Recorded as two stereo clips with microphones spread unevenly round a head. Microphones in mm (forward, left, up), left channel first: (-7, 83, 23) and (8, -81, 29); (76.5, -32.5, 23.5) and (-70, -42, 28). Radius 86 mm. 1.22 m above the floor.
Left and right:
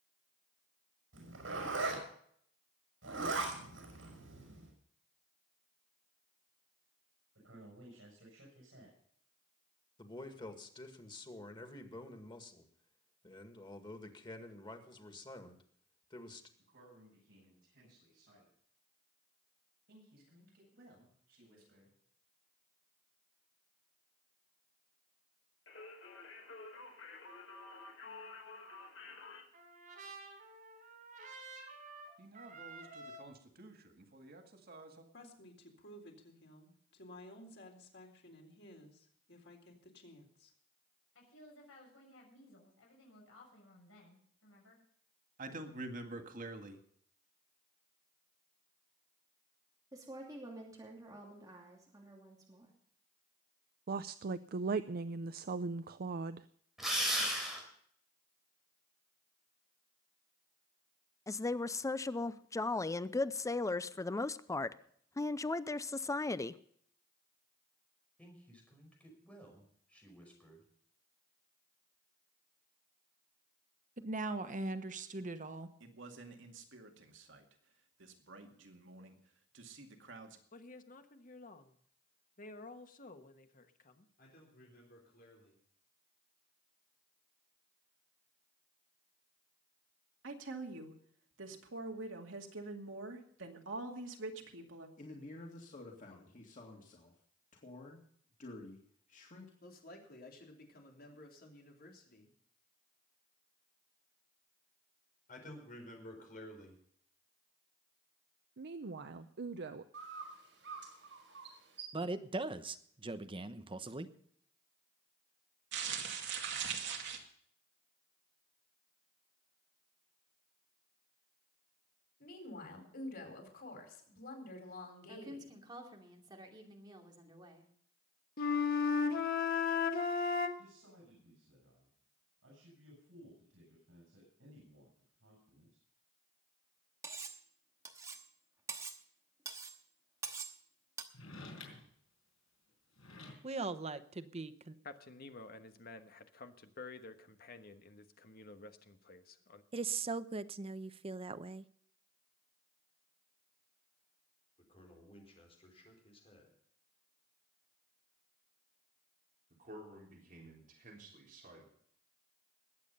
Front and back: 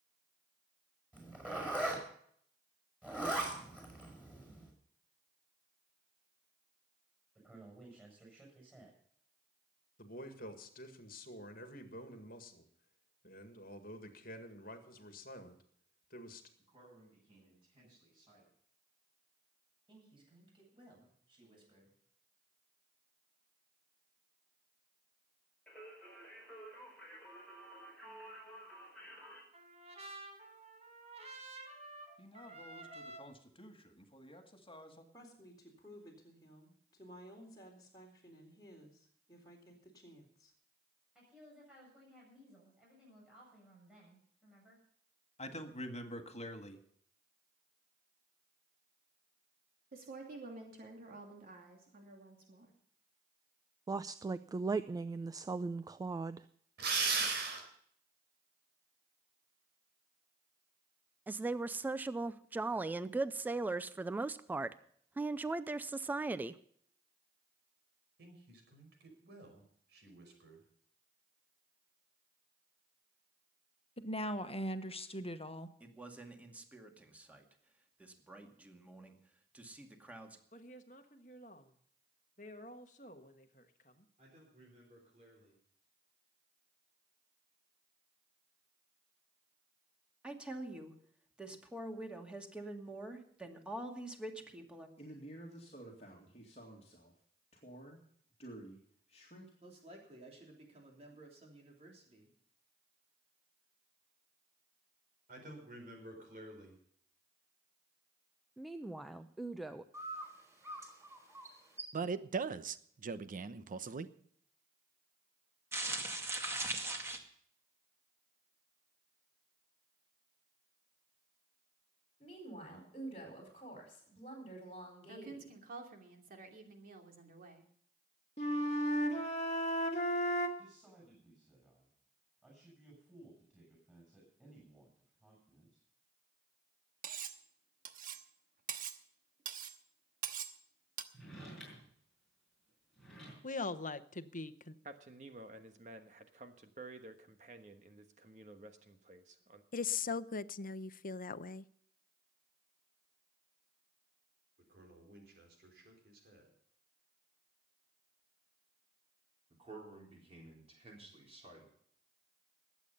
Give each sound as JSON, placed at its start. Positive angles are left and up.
{"t": 1.1, "sound": "a zipper", "azimuth_deg": -95, "distance_m": 6.0}
{"t": 7.3, "sound": "a man speaking", "azimuth_deg": -95, "distance_m": 7.0}
{"t": 10.0, "sound": "a man speaking", "azimuth_deg": 35, "distance_m": 2.0}
{"t": 16.6, "sound": "a man speaking", "azimuth_deg": -120, "distance_m": 9.5}
{"t": 19.9, "sound": "a man speaking", "azimuth_deg": -120, "distance_m": 9.5}
{"t": 25.7, "sound": "singing", "azimuth_deg": 90, "distance_m": 5.0}
{"t": 29.5, "sound": "a trumpet", "azimuth_deg": -130, "distance_m": 4.0}
{"t": 32.2, "sound": "a man speaking", "azimuth_deg": -50, "distance_m": 1.9}
{"t": 35.1, "sound": "a woman speaking", "azimuth_deg": 75, "distance_m": 4.0}
{"t": 41.1, "sound": "a woman speaking", "azimuth_deg": 100, "distance_m": 6.5}
{"t": 45.4, "sound": "a man speaking", "azimuth_deg": -40, "distance_m": 1.8}
{"t": 49.9, "sound": "a woman speaking", "azimuth_deg": -155, "distance_m": 3.0}
{"t": 53.9, "sound": "a woman speaking", "azimuth_deg": -110, "distance_m": 0.5}
{"t": 56.8, "sound": "a drill", "azimuth_deg": -170, "distance_m": 3.5}
{"t": 61.3, "sound": "a woman speaking", "azimuth_deg": 120, "distance_m": 0.5}
{"t": 68.2, "sound": "a man speaking", "azimuth_deg": 180, "distance_m": 5.5}
{"t": 74.0, "sound": "a woman speaking", "azimuth_deg": -45, "distance_m": 1.2}
{"t": 75.8, "sound": "a man speaking", "azimuth_deg": -95, "distance_m": 2.0}
{"t": 80.5, "sound": "a woman speaking", "azimuth_deg": 50, "distance_m": 1.4}
{"t": 84.2, "sound": "a man speaking", "azimuth_deg": 130, "distance_m": 4.0}
{"t": 90.2, "sound": "a woman speaking", "azimuth_deg": -95, "distance_m": 2.5}
{"t": 95.0, "sound": "a man speaking", "azimuth_deg": 55, "distance_m": 2.0}
{"t": 99.6, "sound": "a man speaking", "azimuth_deg": 130, "distance_m": 3.5}
{"t": 105.3, "sound": "a man speaking", "azimuth_deg": 140, "distance_m": 5.0}
{"t": 108.6, "sound": "a woman speaking", "azimuth_deg": -85, "distance_m": 0.8}
{"t": 109.9, "sound": "a bird", "azimuth_deg": -105, "distance_m": 5.0}
{"t": 111.9, "sound": "a man speaking", "azimuth_deg": -145, "distance_m": 0.9}
{"t": 115.7, "sound": "crumpling", "azimuth_deg": -105, "distance_m": 2.0}
{"t": 122.2, "sound": "a woman speaking", "azimuth_deg": 65, "distance_m": 4.5}
{"t": 125.1, "sound": "a woman speaking", "azimuth_deg": -150, "distance_m": 2.5}
{"t": 128.4, "sound": "a flute", "azimuth_deg": 60, "distance_m": 1.4}
{"t": 130.6, "sound": "a man speaking", "azimuth_deg": -95, "distance_m": 7.0}
{"t": 137.0, "sound": "cutlery clinking", "azimuth_deg": -155, "distance_m": 1.0}
{"t": 141.1, "sound": "a drawer", "azimuth_deg": 90, "distance_m": 4.5}
{"t": 143.4, "sound": "a woman speaking", "azimuth_deg": -30, "distance_m": 0.8}
{"t": 144.8, "sound": "a man speaking", "azimuth_deg": 130, "distance_m": 1.3}
{"t": 149.7, "sound": "a woman speaking", "azimuth_deg": -25, "distance_m": 0.5}
{"t": 154.6, "sound": "a man speaking", "azimuth_deg": 155, "distance_m": 4.5}
{"t": 159.5, "sound": "a man speaking", "azimuth_deg": -130, "distance_m": 4.0}